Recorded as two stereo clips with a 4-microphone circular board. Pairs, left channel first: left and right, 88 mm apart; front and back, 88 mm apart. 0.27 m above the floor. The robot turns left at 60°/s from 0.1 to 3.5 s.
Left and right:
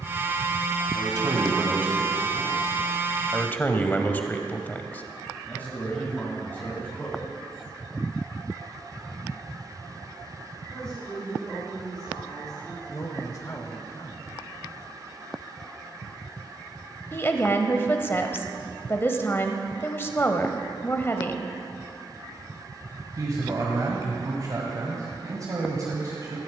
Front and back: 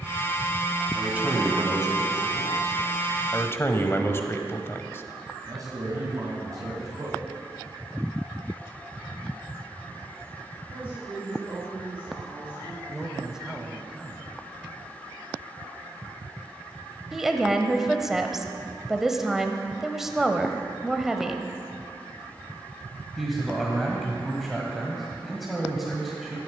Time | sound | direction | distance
0.9 | a man speaking | 105° right | 1.8 m
3.3 | a man speaking | 45° left | 1.1 m
5.5 | a man speaking | 155° left | 2.5 m
10.7 | a woman speaking | 175° left | 5 m
12.9 | a man speaking | 100° left | 1.1 m
17.1 | a woman speaking | 100° left | 1.0 m
23.2 | a man speaking | 90° right | 1.6 m